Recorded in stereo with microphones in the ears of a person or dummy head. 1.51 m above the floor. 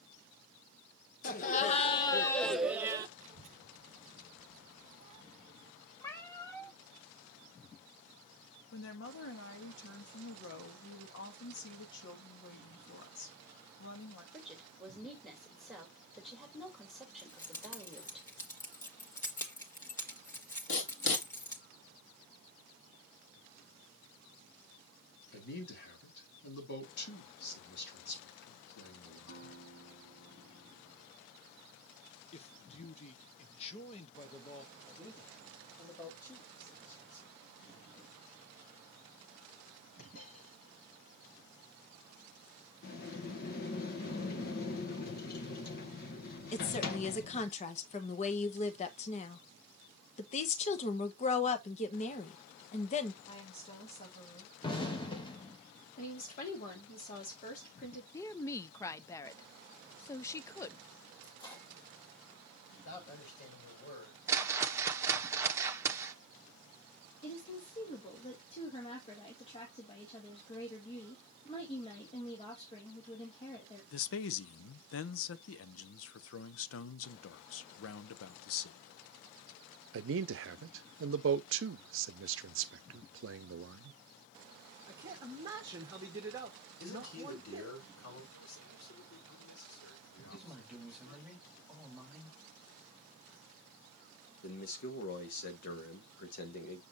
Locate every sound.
1.2 s laughter: 50° left (ahead or behind), 1.3 m; by 3.1 s 20° right (ahead or behind), 0.9 m
3.2 s a child speaking: 35° right (ahead or behind), 1.3 m
6.0 s a cat meowing: 20° left (ahead or behind), 1.5 m
8.7 s a woman speaking: 70° left (ahead or behind), 2 m
14.3 s a woman speaking: centre (ahead or behind), 3 m
17.2 s keys jangling: 15° left (ahead or behind), 1.3 m
20.7 s writing: 65° left (ahead or behind), 2.5 m
25.3 s a man speaking: 60° left (ahead or behind), 3.5 m
29.3 s a guitar: 60° left (ahead or behind), 6.5 m
32.3 s a man speaking: 35° left (ahead or behind), 1.1 m
34.9 s a man speaking: 20° left (ahead or behind), 3.5 m
40.0 s a dropped coin: 50° left (ahead or behind), 6.5 m
42.8 s a sliding door: 50° left (ahead or behind), 1.5 m
46.5 s a woman speaking: 40° left (ahead or behind), 1.0 m
53.2 s a woman speaking: 30° left (ahead or behind), 3 m
54.6 s an explosion: 30° left (ahead or behind), 1.2 m
56.0 s a woman speaking: 45° left (ahead or behind), 3 m
58.1 s a woman speaking: 20° left (ahead or behind), 0.5 m
61.2 s a microwave: 25° left (ahead or behind), 2.5 m
62.9 s a man speaking: 65° left (ahead or behind), 6 m
64.3 s a whoosh: 15° right (ahead or behind), 0.9 m
67.2 s a woman speaking: 35° left (ahead or behind), 2.5 m
73.9 s a man speaking: 75° left (ahead or behind), 0.6 m
79.9 s a man speaking: 60° right (ahead or behind), 0.6 m
84.9 s a man speaking: 20° right (ahead or behind), 1.1 m
86.8 s a man speaking: 90° left, 5 m
88.3 s a man speaking: 85° left, 5.5 m
90.3 s a man speaking: centre (ahead or behind), 4 m
94.4 s a man speaking: 55° left (ahead or behind), 1.3 m